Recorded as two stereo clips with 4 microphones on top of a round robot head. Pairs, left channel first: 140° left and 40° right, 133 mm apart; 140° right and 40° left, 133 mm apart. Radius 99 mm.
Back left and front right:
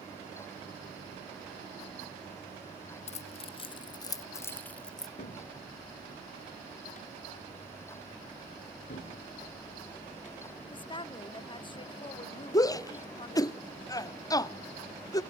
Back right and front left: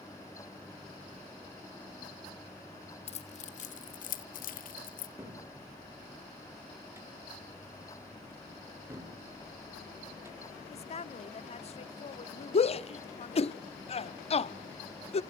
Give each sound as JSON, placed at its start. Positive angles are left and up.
{"t": 3.1, "sound": "keys jangling", "azimuth_deg": 180, "distance_m": 1.6}
{"t": 5.2, "sound": "a cupboard door", "azimuth_deg": 110, "distance_m": 5.0}
{"t": 10.7, "sound": "a woman speaking", "azimuth_deg": -170, "distance_m": 1.1}
{"t": 12.5, "sound": "a shout", "azimuth_deg": -160, "distance_m": 0.8}